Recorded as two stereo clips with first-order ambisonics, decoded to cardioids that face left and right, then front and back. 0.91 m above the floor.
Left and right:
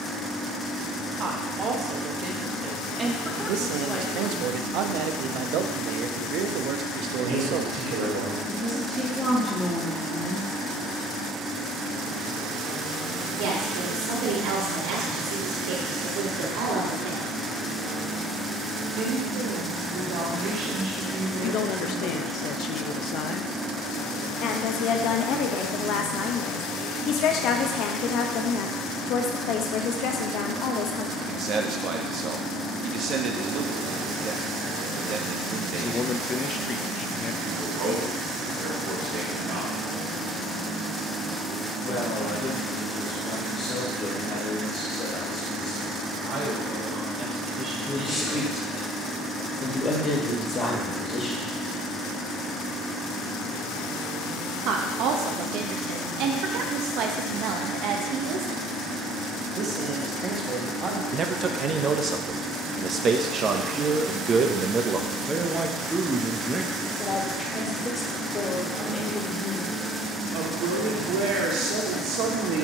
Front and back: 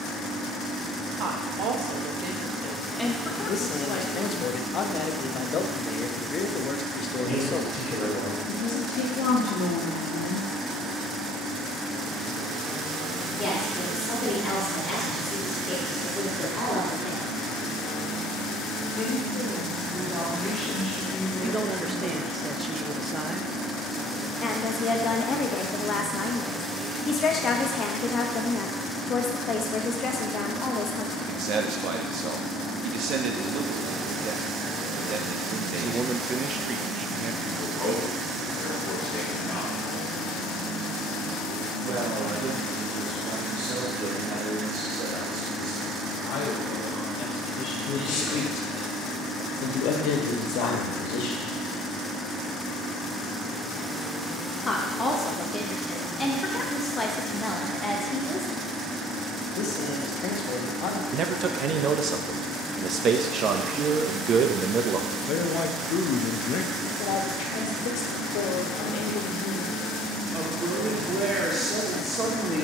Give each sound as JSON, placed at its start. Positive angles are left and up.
{"t": 1.2, "sound": "a woman speaking", "azimuth_deg": -150, "distance_m": 1.6}
{"t": 3.5, "sound": "a man speaking", "azimuth_deg": -60, "distance_m": 0.8}
{"t": 7.2, "sound": "a man speaking", "azimuth_deg": -80, "distance_m": 3.0}
{"t": 8.5, "sound": "a woman speaking", "azimuth_deg": -10, "distance_m": 1.4}
{"t": 13.4, "sound": "a woman speaking", "azimuth_deg": -75, "distance_m": 3.0}
{"t": 19.0, "sound": "a woman speaking", "azimuth_deg": -75, "distance_m": 3.0}
{"t": 21.4, "sound": "a man speaking", "azimuth_deg": 110, "distance_m": 0.6}
{"t": 24.4, "sound": "a woman speaking", "azimuth_deg": 55, "distance_m": 0.9}
{"t": 31.2, "sound": "a man speaking", "azimuth_deg": -135, "distance_m": 0.9}
{"t": 35.7, "sound": "a man speaking", "azimuth_deg": 140, "distance_m": 0.6}
{"t": 37.4, "sound": "a man speaking", "azimuth_deg": -75, "distance_m": 4.0}
{"t": 41.8, "sound": "a man speaking", "azimuth_deg": 150, "distance_m": 3.5}
{"t": 46.2, "sound": "a man speaking", "azimuth_deg": -35, "distance_m": 3.5}
{"t": 47.9, "sound": "a man speaking", "azimuth_deg": 25, "distance_m": 1.4}
{"t": 54.6, "sound": "a woman speaking", "azimuth_deg": -75, "distance_m": 0.9}
{"t": 59.5, "sound": "a man speaking", "azimuth_deg": -35, "distance_m": 1.3}
{"t": 61.1, "sound": "a man speaking", "azimuth_deg": -140, "distance_m": 0.6}
{"t": 65.3, "sound": "a man speaking", "azimuth_deg": -15, "distance_m": 0.8}
{"t": 67.0, "sound": "a woman speaking", "azimuth_deg": 15, "distance_m": 1.4}
{"t": 70.3, "sound": "a woman speaking", "azimuth_deg": -110, "distance_m": 1.9}